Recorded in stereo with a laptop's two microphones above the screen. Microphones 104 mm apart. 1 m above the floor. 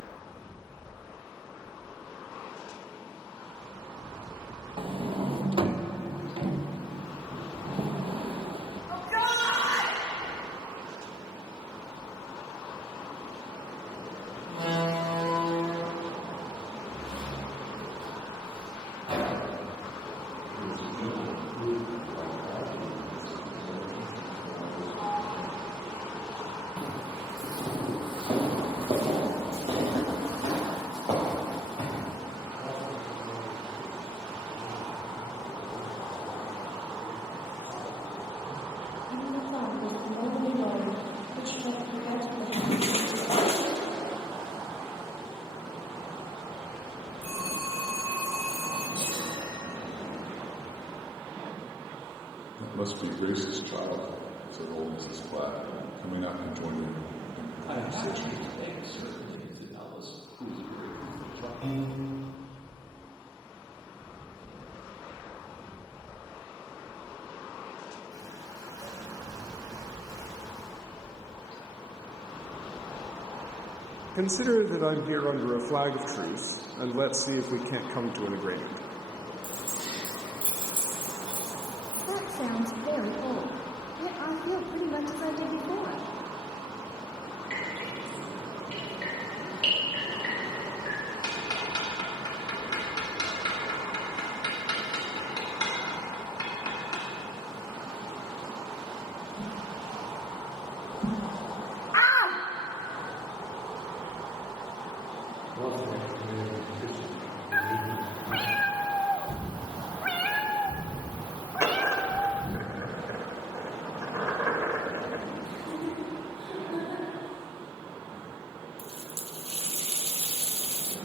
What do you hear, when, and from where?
4.8 s a sliding door: 60° right (ahead or behind), 0.6 m
8.9 s a shout: 30° left (ahead or behind), 1.5 m
14.5 s a door slam: 70° right (ahead or behind), 4.5 m
20.5 s a man speaking: 30° left (ahead or behind), 3.5 m
24.9 s a sliding door: 75° right (ahead or behind), 3.5 m
26.8 s footsteps: 10° right (ahead or behind), 1.7 m; by 32.2 s 80° right, 6.5 m
32.6 s a man speaking: 15° right (ahead or behind), 3 m
39.1 s a woman speaking: 60° left (ahead or behind), 1.9 m
42.5 s a splash: 75° left (ahead or behind), 0.7 m
47.2 s a phone ringing: 15° left (ahead or behind), 3.5 m
49.0 s a chime: 50° left (ahead or behind), 2.5 m
52.6 s a man speaking: 65° right (ahead or behind), 1.3 m
57.7 s a man speaking: 65° right (ahead or behind), 1.8 m
61.6 s a piano: 25° right (ahead or behind), 4 m
68.1 s breathing: 40° right (ahead or behind), 2.5 m
74.2 s a man speaking: 25° right (ahead or behind), 0.6 m
79.4 s keys jangling: 55° right (ahead or behind), 3 m
82.1 s a woman speaking: 35° left (ahead or behind), 0.8 m
87.5 s dripping: 10° left (ahead or behind), 3 m
91.2 s ticking: 40° left (ahead or behind), 1.6 m
99.4 s a whoosh: 25° left (ahead or behind), 2 m
101.9 s a shout: 35° left (ahead or behind), 0.6 m
105.5 s a man speaking: 15° right (ahead or behind), 2.5 m
107.5 s a cat meowing: 10° left (ahead or behind), 0.8 m
111.6 s a dropped coin: 25° right (ahead or behind), 1.0 m
115.5 s laughter: 65° right (ahead or behind), 4 m
118.8 s a running tap: 70° right (ahead or behind), 0.6 m